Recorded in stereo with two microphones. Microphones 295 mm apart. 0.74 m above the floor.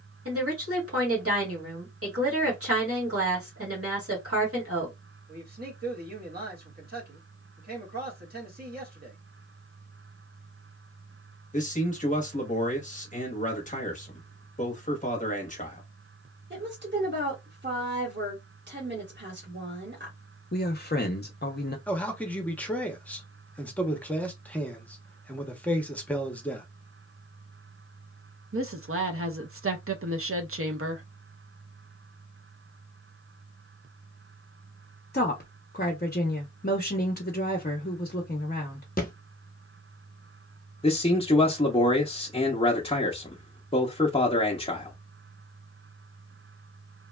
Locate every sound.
0.2 s a woman speaking: 50° right (ahead or behind), 1.6 m
5.3 s a man speaking: 30° right (ahead or behind), 1.3 m
11.5 s a man speaking: 25° left (ahead or behind), 0.9 m
16.5 s a woman speaking: 40° right (ahead or behind), 1.3 m
20.5 s a man speaking: 35° left (ahead or behind), 0.5 m
21.9 s a man speaking: 5° left (ahead or behind), 0.7 m
28.5 s a woman speaking: 50° right (ahead or behind), 0.6 m
35.1 s a woman speaking: 35° left (ahead or behind), 0.6 m
39.0 s a thud: 30° left (ahead or behind), 0.8 m
40.8 s a man speaking: 20° left (ahead or behind), 0.6 m